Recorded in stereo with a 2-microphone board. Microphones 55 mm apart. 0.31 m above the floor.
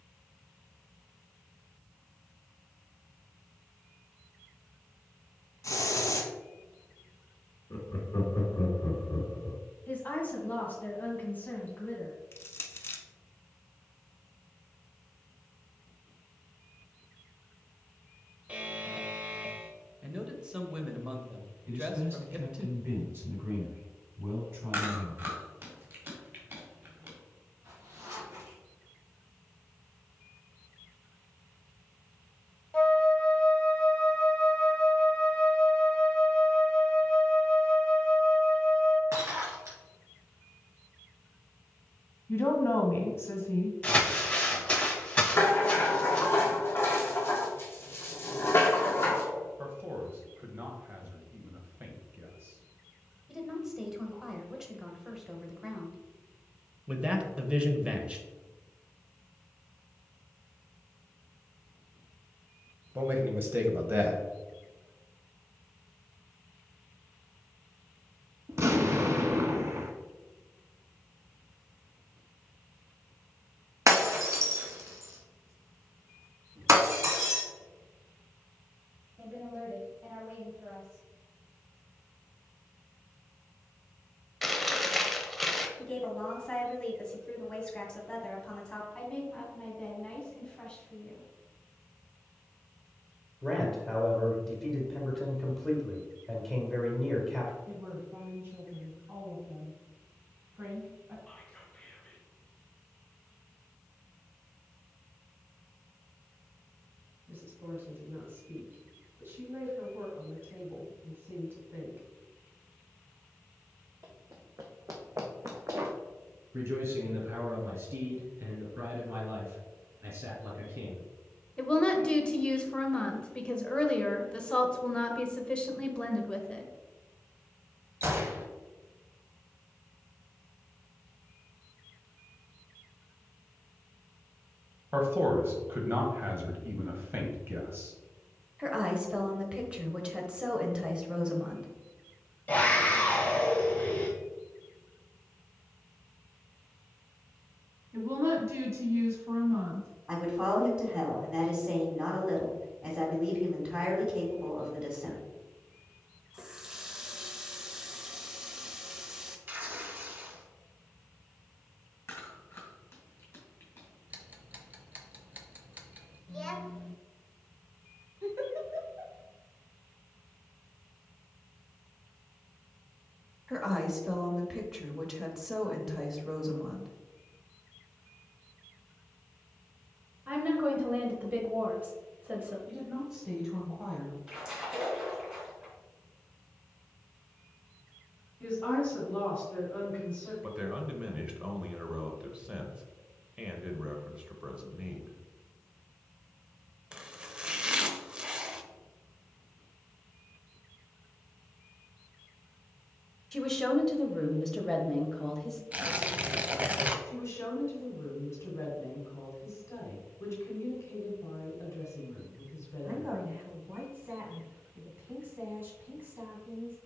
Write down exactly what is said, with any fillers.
His eyes have lost their unconcerned glitter. I noted some women among them, It is dressed from best hip kept to... in bins in the granary. Well, try that on. You don't know me, says he. Carthoris could not hazard even a faint guess. He did not stay to inquire which had gone first over the ground. With that, the vision vanished. Don't make any mistake about that. They've been alerted and are waiting for us. He gave a long sigh of relief as he threw the waste scraps of leather upon the top. I made up my bed nice and fresh for you. Grant, however, defeated Pemberton completely and came very near capturing. They were fine children, all of them. Frank, I... I commanded. Missus Thornton did not speak, but she laid her work on the table and seemed to think. Rejoicing in the power of my steed and in the pride of my life, I sat like a king. It will not do to use for a month, because earlier the salts will not be sufficiently blended with it. Carthoris could not hazard even a faint guess. Her eyes fell on the picture which had so enticed Rosamond. It will not do to use for a month. I would follow him to hell, and that is saying not a little, as I believe him entirely capable of the descent. Yep. Her eyes fell on the picture which had so enticed Rosamond. I'm not going to land at the big wharves, said Sylvia. You did not stay to inquire. His eyes had lost their unconcerned... But they're undiminished only in a relative sense, and in reference to present need. She was shown into the room Mister Redmain called his... She was shown into the room Mister Redmain called his study, which communicated by a dressing room with his bedroom. I'm going to have a white satin with a pink sash, pink stockings,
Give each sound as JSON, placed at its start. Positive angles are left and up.
{"t": 5.6, "sound": "a hiss", "side_deg": 80, "distance_m": 0.9}
{"t": 7.7, "sound": "laughter", "side_deg": 65, "distance_m": 1.8}
{"t": 9.9, "sound": "a woman speaking", "side_deg": 35, "distance_m": 1.8}
{"t": 12.3, "sound": "crushing", "side_deg": 50, "distance_m": 0.7}
{"t": 18.5, "sound": "a buzzer", "side_deg": -25, "distance_m": 0.8}
{"t": 20.0, "sound": "a man speaking", "side_deg": -20, "distance_m": 0.9}
{"t": 21.7, "sound": "a man speaking", "side_deg": -50, "distance_m": 2.0}
{"t": 24.7, "sound": "chewing", "side_deg": -45, "distance_m": 2.0}
{"t": 27.6, "sound": "a zipper", "side_deg": -80, "distance_m": 2.5}
{"t": 32.7, "sound": "a flute", "side_deg": 20, "distance_m": 1.1}
{"t": 39.1, "sound": "breaking glass", "side_deg": -65, "distance_m": 2.5}
{"t": 42.3, "sound": "a woman speaking", "side_deg": 50, "distance_m": 1.8}
{"t": 43.8, "sound": "crumpling", "side_deg": 20, "distance_m": 2.5}
{"t": 45.4, "sound": "a rattle", "side_deg": 50, "distance_m": 2.0}
{"t": 49.6, "sound": "a man speaking", "side_deg": -40, "distance_m": 1.3}
{"t": 53.3, "sound": "a woman speaking", "side_deg": -10, "distance_m": 1.3}
{"t": 56.9, "sound": "a man speaking", "side_deg": -20, "distance_m": 0.9}
{"t": 63.0, "sound": "a man speaking", "side_deg": -40, "distance_m": 1.2}
{"t": 68.5, "sound": "an explosion", "side_deg": -60, "distance_m": 0.9}
{"t": 73.9, "sound": "breaking glass", "side_deg": -75, "distance_m": 1.6}
{"t": 79.2, "sound": "a woman speaking", "side_deg": -45, "distance_m": 1.9}
{"t": 84.4, "sound": "chewing", "side_deg": 0, "distance_m": 0.8}
{"t": 85.8, "sound": "a woman speaking", "side_deg": 15, "distance_m": 2.0}
{"t": 89.0, "sound": "a woman speaking", "side_deg": 20, "distance_m": 2.0}
{"t": 93.4, "sound": "a man speaking", "side_deg": 0, "distance_m": 1.6}
{"t": 97.7, "sound": "a woman speaking", "side_deg": -40, "distance_m": 3.0}
{"t": 101.3, "sound": "whispering", "side_deg": 15, "distance_m": 2.5}
{"t": 107.3, "sound": "a woman speaking", "side_deg": -45, "distance_m": 2.0}
{"t": 114.0, "sound": "running footsteps", "side_deg": -65, "distance_m": 1.4}
{"t": 116.5, "sound": "a man speaking", "side_deg": -55, "distance_m": 3.0}
{"t": 121.6, "sound": "a woman speaking", "side_deg": 20, "distance_m": 0.9}
{"t": 128.0, "sound": "a gunshot", "side_deg": -50, "distance_m": 0.9}
{"t": 134.9, "sound": "a man speaking", "side_deg": -45, "distance_m": 1.4}
{"t": 138.6, "sound": "a woman speaking", "side_deg": -20, "distance_m": 1.2}
{"t": 142.5, "sound": "a scream", "side_deg": 35, "distance_m": 1.9}
{"t": 147.9, "sound": "a woman speaking", "side_deg": -60, "distance_m": 2.0}
{"t": 150.1, "sound": "a woman speaking", "side_deg": -30, "distance_m": 1.5}
{"t": 156.3, "sound": "a running tap", "side_deg": -15, "distance_m": 0.8}
{"t": 159.5, "sound": "tearing paper", "side_deg": -35, "distance_m": 1.0}
{"t": 162.1, "sound": "chewing", "side_deg": 50, "distance_m": 2.5}
{"t": 164.1, "sound": "ticking", "side_deg": -30, "distance_m": 0.8}
{"t": 166.3, "sound": "a child speaking", "side_deg": 10, "distance_m": 0.8}
{"t": 168.2, "sound": "a giggle", "side_deg": -60, "distance_m": 1.1}
{"t": 173.5, "sound": "a woman speaking", "side_deg": -10, "distance_m": 1.1}
{"t": 180.3, "sound": "a woman speaking", "side_deg": -30, "distance_m": 1.1}
{"t": 182.7, "sound": "a woman speaking", "side_deg": -10, "distance_m": 1.4}
{"t": 184.3, "sound": "a splash", "side_deg": -15, "distance_m": 2.5}
{"t": 188.4, "sound": "a woman speaking", "side_deg": 30, "distance_m": 2.5}
{"t": 190.4, "sound": "a man speaking", "side_deg": -20, "distance_m": 1.0}
{"t": 196.9, "sound": "chopping", "side_deg": -20, "distance_m": 0.6}
{"t": 203.3, "sound": "a woman speaking", "side_deg": 5, "distance_m": 1.1}
{"t": 205.7, "sound": "tearing paper", "side_deg": -25, "distance_m": 0.5}
{"t": 207.1, "sound": "a woman speaking", "side_deg": 60, "distance_m": 2.0}
{"t": 212.8, "sound": "a woman speaking", "side_deg": -40, "distance_m": 2.5}